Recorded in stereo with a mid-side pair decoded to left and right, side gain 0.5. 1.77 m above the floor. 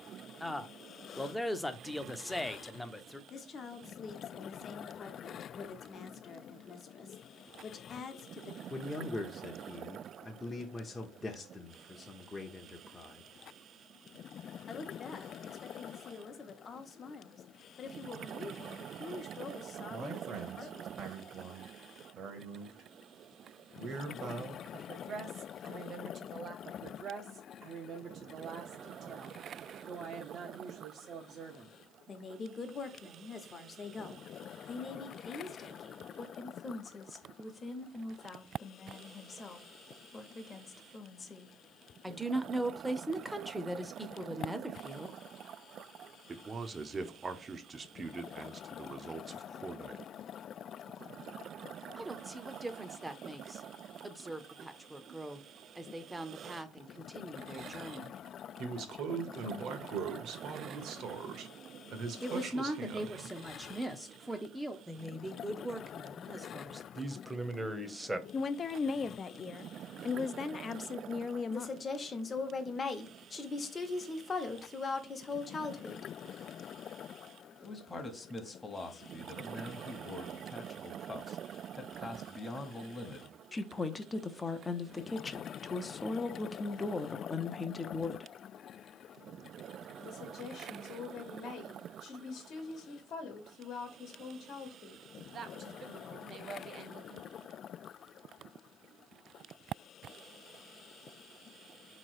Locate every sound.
0.4 s a man speaking: 10° left, 0.7 m
3.3 s a woman speaking: 50° left, 1.0 m
8.7 s a man speaking: 25° left, 0.8 m
14.7 s a woman speaking: 40° left, 0.9 m
19.9 s a man speaking: 55° right, 1.0 m
24.7 s a woman speaking: 50° right, 1.0 m
26.6 s a woman speaking: 55° right, 0.7 m
32.1 s a woman speaking: 40° left, 1.0 m
36.2 s a woman speaking: 30° left, 1.0 m
42.0 s a woman speaking: 5° right, 0.7 m
46.3 s a man speaking: 30° right, 0.6 m
52.0 s a woman speaking: 10° right, 0.7 m
58.6 s a man speaking: 65° right, 1.0 m
62.2 s a woman speaking: 10° right, 0.6 m
64.9 s a woman speaking: 10° right, 0.7 m
67.0 s a man speaking: 10° right, 0.8 m
68.3 s a woman speaking: 40° left, 0.5 m
71.5 s a woman speaking: 35° left, 0.9 m
77.6 s a man speaking: 25° left, 1.1 m
83.5 s a woman speaking: 25° left, 0.6 m
90.0 s a woman speaking: 60° left, 1.1 m
95.3 s a woman speaking: 45° right, 1.0 m